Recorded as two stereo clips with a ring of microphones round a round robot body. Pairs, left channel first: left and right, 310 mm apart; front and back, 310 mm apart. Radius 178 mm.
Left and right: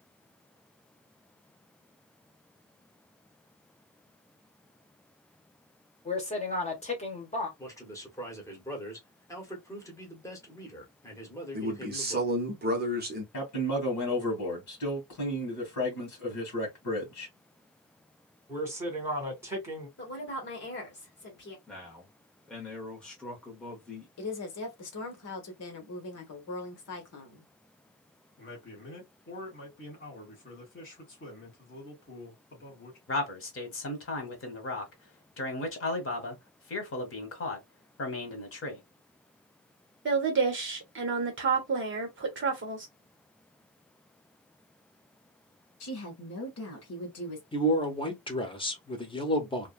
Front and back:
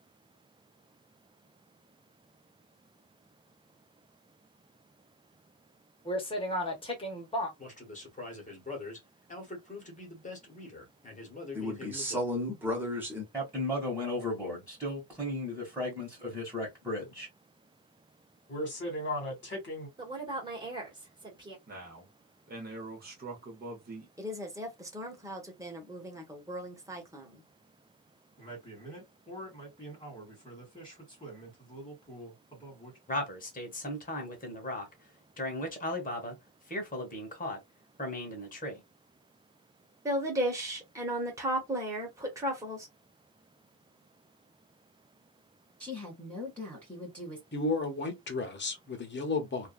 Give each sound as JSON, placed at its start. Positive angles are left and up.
{"t": 6.0, "sound": "a man speaking", "azimuth_deg": 50, "distance_m": 1.3}
{"t": 7.6, "sound": "a man speaking", "azimuth_deg": 25, "distance_m": 1.4}
{"t": 11.5, "sound": "a man speaking", "azimuth_deg": -100, "distance_m": 1.1}
{"t": 13.3, "sound": "a man speaking", "azimuth_deg": 95, "distance_m": 1.6}
{"t": 18.5, "sound": "a man speaking", "azimuth_deg": -15, "distance_m": 1.5}
{"t": 20.0, "sound": "a woman speaking", "azimuth_deg": 115, "distance_m": 1.6}
{"t": 21.7, "sound": "a man speaking", "azimuth_deg": 175, "distance_m": 1.0}
{"t": 24.2, "sound": "a woman speaking", "azimuth_deg": 100, "distance_m": 1.2}
{"t": 28.4, "sound": "a man speaking", "azimuth_deg": 60, "distance_m": 1.7}
{"t": 33.1, "sound": "a man speaking", "azimuth_deg": 55, "distance_m": 1.2}
{"t": 40.0, "sound": "a woman speaking", "azimuth_deg": -105, "distance_m": 1.3}
{"t": 45.8, "sound": "a woman speaking", "azimuth_deg": 85, "distance_m": 1.6}
{"t": 47.5, "sound": "a man speaking", "azimuth_deg": 25, "distance_m": 0.9}